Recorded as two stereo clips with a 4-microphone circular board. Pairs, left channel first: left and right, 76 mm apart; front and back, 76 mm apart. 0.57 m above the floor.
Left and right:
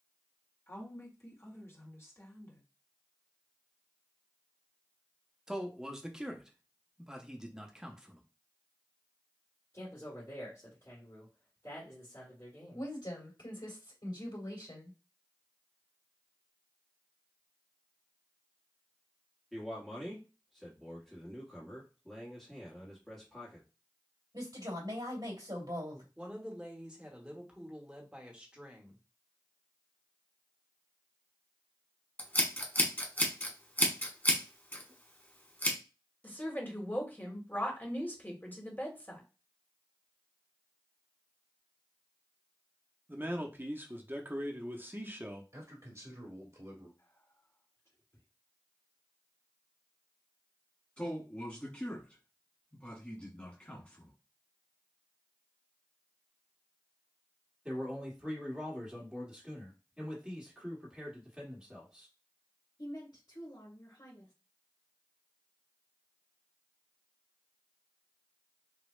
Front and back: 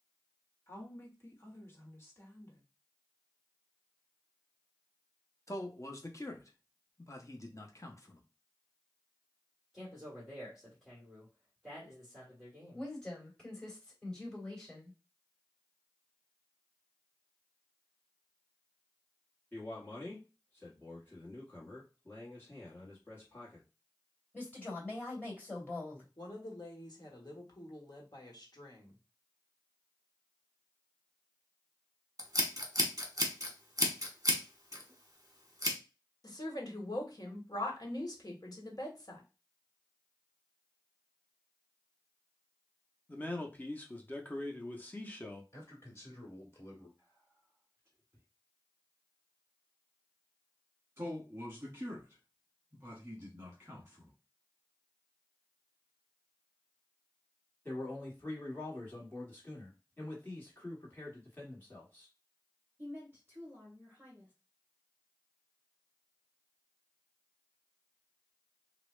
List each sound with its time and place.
0.7 s a woman speaking: 45° left, 1.3 m
5.5 s a man speaking: 10° right, 0.7 m
9.7 s a man speaking: 90° left, 1.6 m
12.7 s a woman speaking: 80° left, 3 m
19.5 s a man speaking: 5° left, 1.1 m
24.3 s a woman speaking: 65° right, 3 m
26.2 s a woman speaking: 10° right, 1.1 m
32.2 s scissors: 150° left, 0.9 m
36.2 s a woman speaking: 25° left, 1.1 m
43.1 s a man speaking: 45° right, 0.6 m
45.5 s a man speaking: 50° right, 2 m
47.0 s whispering: 120° left, 1.7 m
51.0 s a man speaking: 150° left, 1.2 m
57.6 s a man speaking: 25° right, 1.3 m
62.8 s a woman speaking: 120° left, 2 m